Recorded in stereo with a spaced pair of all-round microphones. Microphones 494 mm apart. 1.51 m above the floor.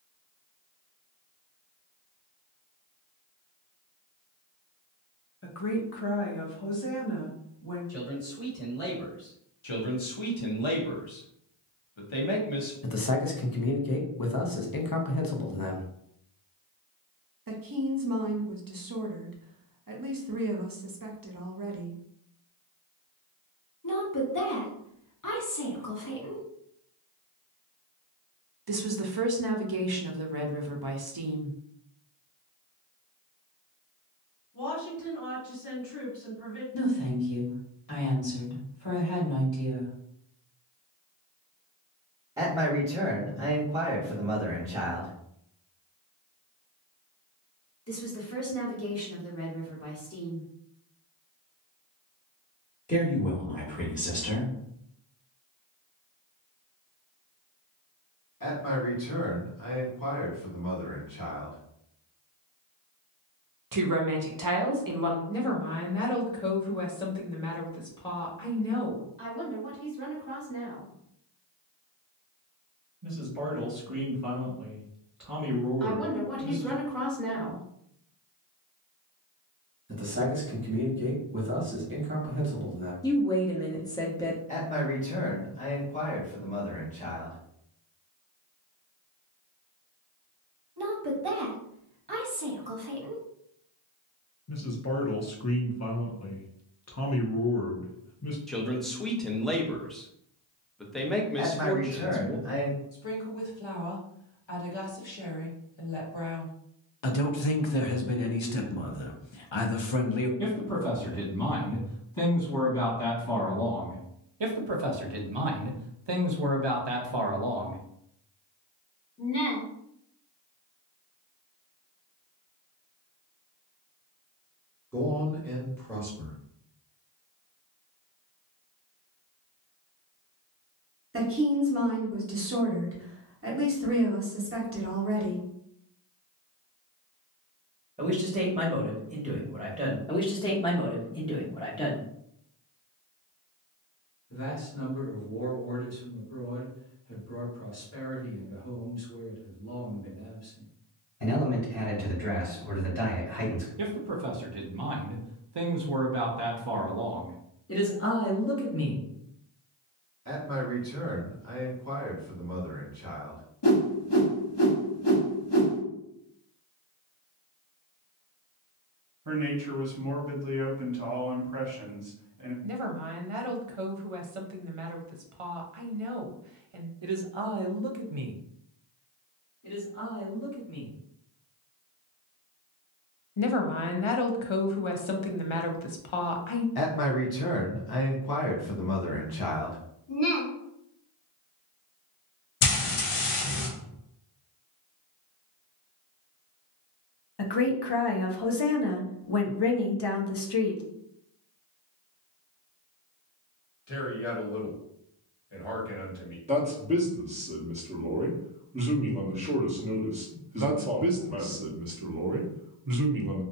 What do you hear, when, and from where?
5.4 s a woman speaking: 25° left (ahead or behind), 0.5 m; by 7.8 s 50° left (ahead or behind), 1.2 m
7.9 s a man speaking: 80° left, 1.0 m
9.6 s a man speaking: 65° left (ahead or behind), 0.7 m
12.8 s a man speaking: 45° left (ahead or behind), 0.6 m
17.5 s a woman speaking: 45° right (ahead or behind), 0.6 m
23.8 s a woman speaking: 40° left (ahead or behind), 0.9 m
28.7 s a woman speaking: 50° right (ahead or behind), 0.5 m
34.5 s a woman speaking: 45° left (ahead or behind), 1.5 m
36.7 s a woman speaking: 45° left (ahead or behind), 1.3 m
42.4 s a man speaking: 10° right (ahead or behind), 0.9 m
47.9 s a woman speaking: 30° left (ahead or behind), 0.9 m
52.9 s a woman speaking: 15° left (ahead or behind), 1.0 m
58.4 s a man speaking: 40° left (ahead or behind), 1.1 m
63.7 s a woman speaking: 40° right (ahead or behind), 0.6 m
65.3 s a woman speaking: 10° left (ahead or behind), 1.1 m
69.2 s a woman speaking: 30° left (ahead or behind), 1.3 m
73.0 s a man speaking: 35° right (ahead or behind), 1.1 m
75.8 s a woman speaking: centre (ahead or behind), 1.0 m
79.9 s a man speaking: 25° right (ahead or behind), 1.1 m
83.0 s a woman speaking: 10° left (ahead or behind), 0.6 m
84.5 s a man speaking: 15° left (ahead or behind), 1.0 m
90.8 s a woman speaking: 50° right (ahead or behind), 0.8 m
94.5 s a man speaking: 35° left (ahead or behind), 0.5 m
98.5 s a man speaking: centre (ahead or behind), 0.6 m
101.4 s a man speaking: 45° left (ahead or behind), 1.4 m
102.9 s a woman speaking: 60° left (ahead or behind), 1.0 m
107.0 s a man speaking: 60° left (ahead or behind), 0.6 m
110.4 s a man speaking: 45° left (ahead or behind), 1.5 m
114.4 s a man speaking: 55° right (ahead or behind), 0.6 m
119.2 s a woman speaking: 10° left (ahead or behind), 1.0 m
124.9 s a man speaking: 5° left (ahead or behind), 1.0 m
131.1 s a woman speaking: 25° right (ahead or behind), 0.9 m
138.0 s a man speaking: 15° right (ahead or behind), 0.9 m
140.1 s a man speaking: 10° left (ahead or behind), 0.8 m
144.3 s a man speaking: 30° left (ahead or behind), 1.1 m
151.2 s a man speaking: 45° left (ahead or behind), 1.4 m
153.8 s a man speaking: 55° right (ahead or behind), 0.5 m
157.7 s a man speaking: 25° left (ahead or behind), 0.7 m
160.2 s a man speaking: 30° right (ahead or behind), 1.1 m
163.6 s a whoosh: 55° left (ahead or behind), 0.8 m
169.2 s a man speaking: 40° right (ahead or behind), 0.9 m
172.6 s a woman speaking: 80° right, 0.6 m
177.0 s a man speaking: 60° right (ahead or behind), 0.5 m
179.6 s a man speaking: 35° left (ahead or behind), 1.2 m
183.4 s a woman speaking: 65° left (ahead or behind), 0.6 m
186.8 s a man speaking: 50° left (ahead or behind), 0.5 m
190.1 s a woman speaking: 55° left (ahead or behind), 1.3 m
192.6 s frying: 75° left (ahead or behind), 0.6 m
197.4 s a woman speaking: 55° left (ahead or behind), 0.5 m
203.9 s a man speaking: 60° left (ahead or behind), 1.1 m
206.5 s a man speaking: 15° right (ahead or behind), 0.8 m
210.6 s a man speaking: 45° right (ahead or behind), 0.5 m